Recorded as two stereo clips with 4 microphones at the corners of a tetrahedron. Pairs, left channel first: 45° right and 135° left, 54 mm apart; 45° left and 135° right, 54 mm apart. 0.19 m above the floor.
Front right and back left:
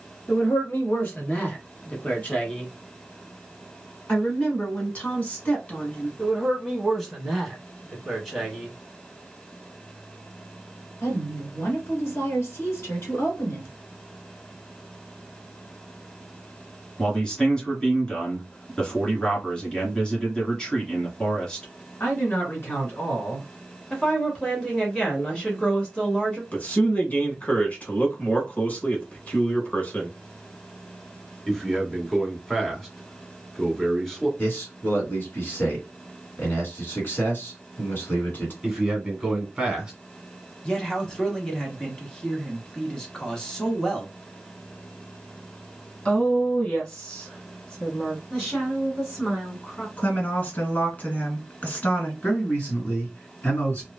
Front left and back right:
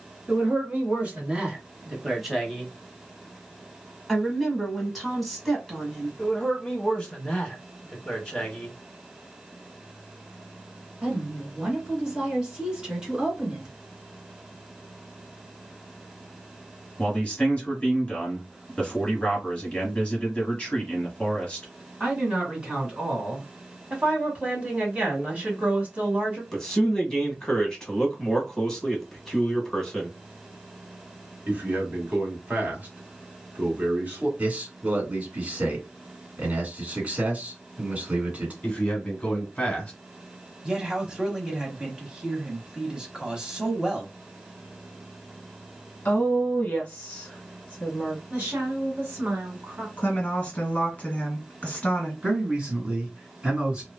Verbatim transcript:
It would hurt me worse than that, declared Shaggy. I remember when Tom stepped on him. It would hurt me worse than that, declared Shaggy. Suddenly, a wonderful desire seized her to open it. While these things were being done, the forty robbers again visited their retreat in the forest. I do not recount all. If I were planting again, I should grow a still larger... But soon they gained courage to look more closely at the peculiar person. If you have been going fast, go very slow. This will at least be safe. And as to success, we must leave it to... If you have been going fast... Yet how thrilling it had been to hear him plead his cause so well. Oh, yes, said Mark. The shadow of a smile crossed. Clement Austin looked at him, astonished. Very recently, Emma's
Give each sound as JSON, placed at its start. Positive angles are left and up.
{"t": 0.3, "sound": "a man speaking", "azimuth_deg": -85, "distance_m": 1.7}
{"t": 4.1, "sound": "a woman speaking", "azimuth_deg": -40, "distance_m": 1.5}
{"t": 6.2, "sound": "a man speaking", "azimuth_deg": 25, "distance_m": 1.2}
{"t": 11.0, "sound": "a woman speaking", "azimuth_deg": -60, "distance_m": 1.8}
{"t": 17.0, "sound": "a man speaking", "azimuth_deg": 0, "distance_m": 1.8}
{"t": 22.0, "sound": "a man speaking", "azimuth_deg": -65, "distance_m": 2.0}
{"t": 23.9, "sound": "a woman speaking", "azimuth_deg": -100, "distance_m": 1.9}
{"t": 26.5, "sound": "a man speaking", "azimuth_deg": -25, "distance_m": 1.2}
{"t": 31.5, "sound": "a man speaking", "azimuth_deg": -115, "distance_m": 1.5}
{"t": 34.4, "sound": "a man speaking", "azimuth_deg": -75, "distance_m": 1.9}
{"t": 38.6, "sound": "a man speaking", "azimuth_deg": 75, "distance_m": 1.3}
{"t": 40.6, "sound": "a man speaking", "azimuth_deg": -90, "distance_m": 1.0}
{"t": 46.0, "sound": "a woman speaking", "azimuth_deg": -5, "distance_m": 1.3}
{"t": 48.3, "sound": "a woman speaking", "azimuth_deg": -115, "distance_m": 1.8}
{"t": 50.0, "sound": "a woman speaking", "azimuth_deg": -10, "distance_m": 1.8}
{"t": 52.2, "sound": "a man speaking", "azimuth_deg": -70, "distance_m": 2.5}